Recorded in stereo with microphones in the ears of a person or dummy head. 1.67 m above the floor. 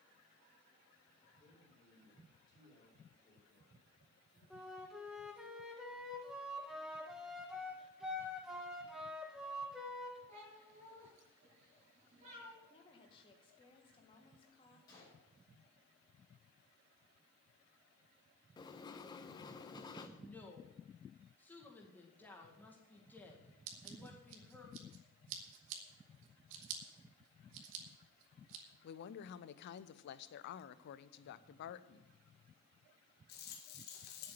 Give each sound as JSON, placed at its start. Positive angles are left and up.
{"t": 1.3, "sound": "a man speaking", "side_deg": 30, "distance_m": 6.5}
{"t": 4.5, "sound": "a flute", "side_deg": -5, "distance_m": 1.9}
{"t": 10.3, "sound": "a cat meowing", "side_deg": -35, "distance_m": 6.5}
{"t": 12.7, "sound": "a woman speaking", "side_deg": 30, "distance_m": 2.0}
{"t": 14.9, "sound": "a gunshot", "side_deg": 25, "distance_m": 6.0}
{"t": 18.6, "sound": "writing", "side_deg": 25, "distance_m": 1.0}
{"t": 20.2, "sound": "a woman speaking", "side_deg": 10, "distance_m": 2.0}
{"t": 23.7, "sound": "scissors", "side_deg": -70, "distance_m": 2.0}
{"t": 28.8, "sound": "a woman speaking", "side_deg": 65, "distance_m": 0.7}
{"t": 33.3, "sound": "a rattle", "side_deg": 55, "distance_m": 1.9}